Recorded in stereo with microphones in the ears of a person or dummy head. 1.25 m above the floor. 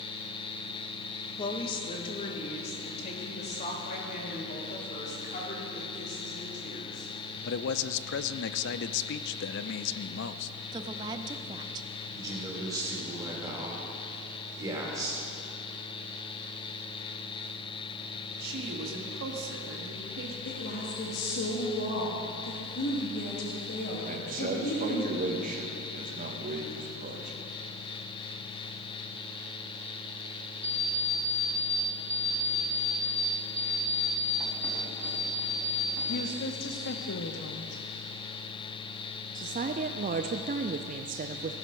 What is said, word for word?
Chloe slid to her knees and, taking the soft white hand in both of hers, covered it with kisses and tears. But it was his present excited speech that amazed me most. So the lad did that. Did you notice to who I bow? He asked. She was impulsive, and it, it lasted so long that Lou began to fail. And satisfying your relationship is not waiting for pleasure. Useless to speculate on it. Society at large would dine with me instead of with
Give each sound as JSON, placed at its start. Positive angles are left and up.
{"t": 1.4, "sound": "a woman speaking", "side_deg": 30, "distance_m": 1.2}
{"t": 7.4, "sound": "a man speaking", "side_deg": 70, "distance_m": 0.6}
{"t": 10.7, "sound": "a woman speaking", "side_deg": -20, "distance_m": 0.7}
{"t": 12.1, "sound": "a man speaking", "side_deg": -25, "distance_m": 3.0}
{"t": 18.4, "sound": "a woman speaking", "side_deg": -70, "distance_m": 1.6}
{"t": 20.4, "sound": "a woman speaking", "side_deg": 65, "distance_m": 2.5}
{"t": 24.1, "sound": "a man speaking", "side_deg": -45, "distance_m": 1.7}
{"t": 30.6, "sound": "an alarm clock", "side_deg": 5, "distance_m": 4.0}
{"t": 36.1, "sound": "a woman speaking", "side_deg": 70, "distance_m": 0.9}
{"t": 39.4, "sound": "a woman speaking", "side_deg": -45, "distance_m": 0.5}